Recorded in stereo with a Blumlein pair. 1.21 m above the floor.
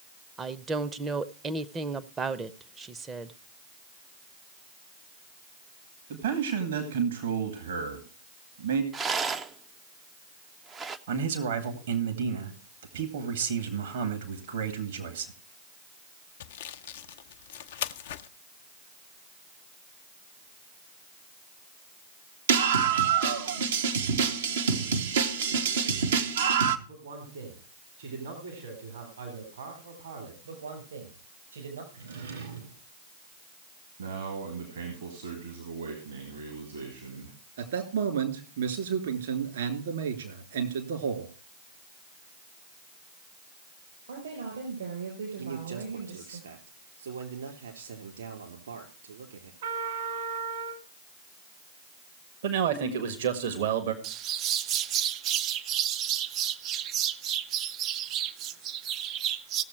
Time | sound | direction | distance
0.4 | a woman speaking | 15° right | 0.8 m
6.1 | a man speaking | 60° right | 2 m
8.9 | a rattle | 20° right | 0.6 m
11.1 | a man speaking | 65° right | 2 m
16.4 | sawing | 55° left | 0.5 m
22.5 | a scream | 65° right | 1.1 m
26.9 | a man speaking | 70° right | 3.5 m
30.4 | a man speaking | 70° right | 5 m
31.9 | a drawer | 65° right | 3.5 m
34.0 | a man speaking | 70° right | 3.5 m
37.6 | a man speaking | 60° right | 3 m
44.1 | a woman speaking | 65° right | 4.5 m
45.4 | a man speaking | 65° right | 4 m
49.6 | a trumpet | 60° right | 2.5 m
52.4 | a man speaking | 60° right | 1.6 m
54.0 | a bird | 35° right | 0.5 m